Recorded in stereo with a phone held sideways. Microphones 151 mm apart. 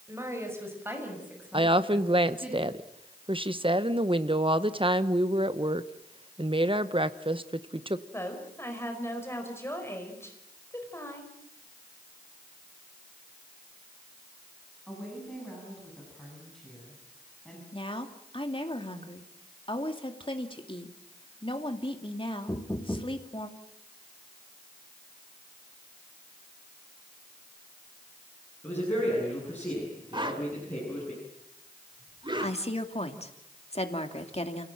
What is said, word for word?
Marius was fighting six months I often glanced at it, for she sat in the window all the time we were at work and made our breakfast, which we took both. I have no doubt at your age. Goodbye. Away they rattled with a parting cheer, and now I never hungry. Always had plenty to eat. No one beat me now. Sleep warm. It was a very unusual proceeding. We agreed that the paper was being... I see your point, said Margaret, getting up.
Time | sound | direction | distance
0.1 | a woman speaking | 20° right (ahead or behind) | 5 m
1.5 | a woman speaking | 35° right (ahead or behind) | 0.9 m
8.1 | a woman speaking | 15° left (ahead or behind) | 5 m
14.9 | a woman speaking | 5° left (ahead or behind) | 8 m
17.7 | a woman speaking | 35° left (ahead or behind) | 2.5 m
22.5 | knocking | 20° left (ahead or behind) | 1.4 m
28.6 | a man speaking | 10° left (ahead or behind) | 8.5 m
30.1 | a whoosh | 30° right (ahead or behind) | 1.4 m
32.4 | a woman speaking | 45° left (ahead or behind) | 2.5 m